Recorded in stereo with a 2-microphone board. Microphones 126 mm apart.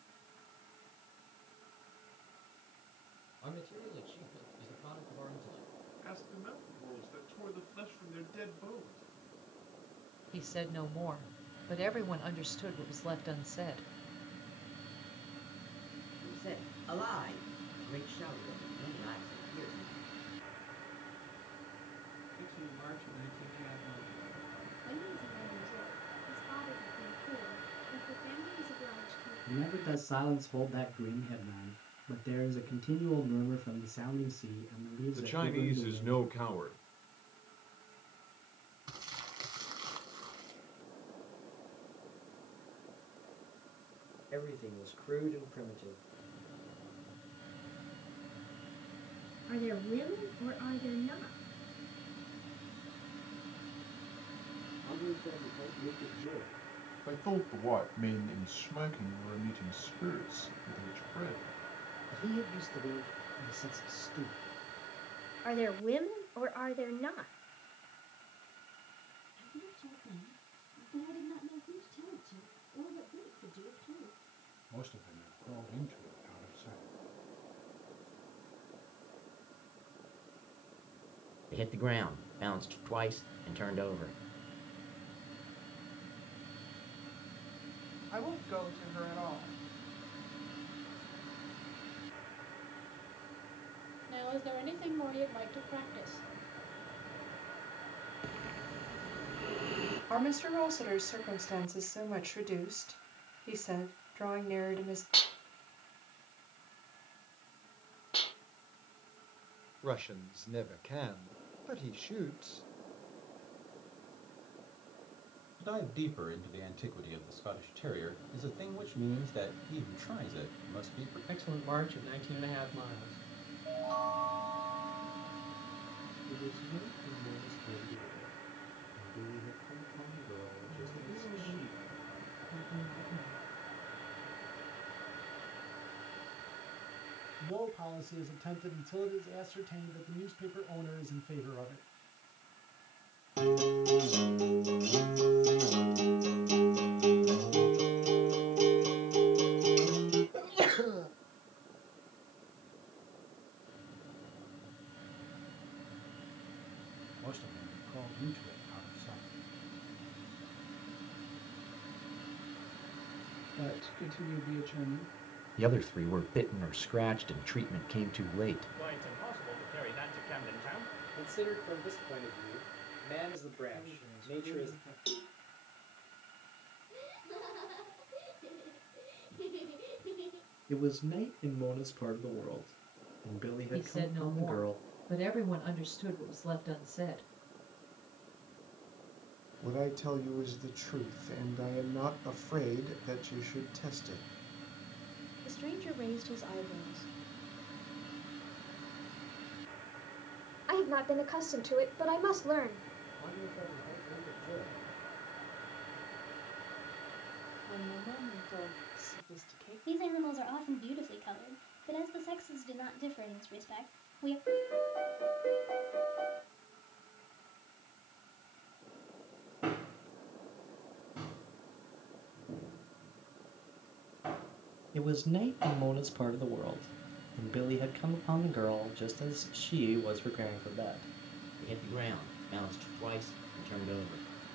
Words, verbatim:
Our material achievement is the product of our intellect. Ask the mountain wolves that tore the flesh from their dead bones. He said no more, but everyone understood what was left unsaid. Who said, "Alive!" A great shout arose. Many eyes had tears in them. sixteenth of March, nineteen twenty-one. When he was nine years old, his father became poor, and the family was obliged to... Never does silence hold that grim headline, but there is a continual murmur from the sounding sea, and the leaves... The Chinese is no coward. Everything was crude and primitive. Are there really, or are there not? Hungary felt his heart leap with joy. They thought the white men in smoking were emitting spirits with each breath. But he had used the word in the sense of stew. Are there women, or are there not? Have you told them? But I did not know who to tell it to, or what good it could do if told. Most of them have crawled into it out of sight. It hit the ground, bounced twice, and turned over. I won't go to her at all. Now, is there anything more you'd like to practice? Are Mister Rossiter's circumstances so much reduced? He said, drawing nearer to Miss... Russians never can, but he shoots. To dive deeper into the antiquity of the Scottish Terrier is a thing which means that he who tries it must be... Excellent march at nineteen and a half miles. It was night when Morris heard the roar, and Dewey had come upon the girl just as she... I do not know. No policy is attempted until it is ascertained that the newspaper owner is in favor of it. Most of them have crawled into it out of sight. But, continued the attorney, the other three were bitten or scratched and treatment came too late. Why, it's impossible to carry that to Camden Town. Considered from this point of view, man is the branch, nature is... It was night in Mona's part of the world, and Billy had he come said no upon the more, girl. But everyone understood what was left unsaid. What I tell you is the truth, and I am not afraid that you should test it. The stranger raised his eyebrows. I have not been accustomed to it, but I must learn. Andre felt his heart leap with joy. One more moment of sophistication. These animals are often beautifully colored, but as the sexes do not differ in this respect, we... It was night in Mona's part of the world, and Billy had come upon the girl just as she was preparing for bed. It hit the ground, bounced twice, and turned over.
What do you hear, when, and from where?
3.4 s a man speaking: 45° left (ahead or behind), 5 m
6.0 s a man speaking: 15° left (ahead or behind), 4.5 m
10.3 s a woman speaking: 5° left (ahead or behind), 1.3 m
16.2 s a man speaking: 15° left (ahead or behind), 5 m
22.4 s a man speaking: 20° left (ahead or behind), 6.5 m
24.9 s a woman speaking: 25° left (ahead or behind), 5.5 m
29.5 s a man speaking: 25° left (ahead or behind), 3.5 m
35.2 s a man speaking: 15° left (ahead or behind), 1.1 m
38.9 s crumpling: 35° right (ahead or behind), 2 m
44.3 s a man speaking: 20° left (ahead or behind), 6 m
49.5 s a woman speaking: 15° left (ahead or behind), 6.5 m
54.8 s a man speaking: 50° left (ahead or behind), 6 m
57.1 s a man speaking: 20° left (ahead or behind), 2.5 m
62.1 s a man speaking: 35° left (ahead or behind), 5 m
65.4 s a woman speaking: 10° left (ahead or behind), 1.1 m
69.4 s a woman speaking: 55° left (ahead or behind), 5.5 m
74.7 s a man speaking: 15° left (ahead or behind), 5.5 m
81.5 s a man speaking: 10° right (ahead or behind), 0.9 m
88.1 s a woman speaking: 10° right (ahead or behind), 2 m
94.1 s a woman speaking: 50° right (ahead or behind), 2 m
98.2 s breathing: 50° right (ahead or behind), 1.9 m
100.1 s a woman speaking: 20° right (ahead or behind), 2 m
105.1 s dishes clattering: 50° left (ahead or behind), 1.1 m
109.8 s a man speaking: 5° right (ahead or behind), 0.8 m
115.6 s a man speaking: 30° right (ahead or behind), 2 m
121.3 s a man speaking: 40° right (ahead or behind), 1.9 m
123.7 s a chime: 35° right (ahead or behind), 1.6 m
126.3 s a man speaking: 55° left (ahead or behind), 4.5 m
130.7 s a woman speaking: 55° left (ahead or behind), 2.5 m
137.4 s a man speaking: 15° right (ahead or behind), 2 m
143.4 s a guitar: 85° right, 3.5 m
150.3 s a sneeze: 45° right (ahead or behind), 1.4 m
157.2 s a man speaking: 15° right (ahead or behind), 1.6 m
163.6 s a woman speaking: 35° left (ahead or behind), 5 m
165.6 s a man speaking: 10° left (ahead or behind), 1.1 m
168.8 s a man speaking: 20° left (ahead or behind), 1.6 m
171.2 s a man speaking: 20° left (ahead or behind), 6.5 m
173.7 s a man speaking: 50° left (ahead or behind), 2.5 m
175.1 s a cowbell: 50° left (ahead or behind), 1.2 m
176.9 s laughter: 20° left (ahead or behind), 5 m
180.7 s a man speaking: 30° left (ahead or behind), 4 m
183.7 s a woman speaking: 15° left (ahead or behind), 4.5 m
189.6 s a man speaking: 30° right (ahead or behind), 1.7 m
195.4 s a woman speaking: 5° left (ahead or behind), 1.3 m
200.7 s a woman speaking: 30° right (ahead or behind), 1.3 m
203.2 s a man speaking: 50° left (ahead or behind), 2 m
207.7 s a woman speaking: 45° left (ahead or behind), 1.3 m
209.9 s a woman speaking: 50° left (ahead or behind), 2 m
214.5 s a piano: 15° left (ahead or behind), 3.5 m
219.6 s a man speaking: 10° right (ahead or behind), 2 m
224.9 s a man speaking: 50° right (ahead or behind), 1.9 m
231.6 s a man speaking: 70° right (ahead or behind), 3.5 m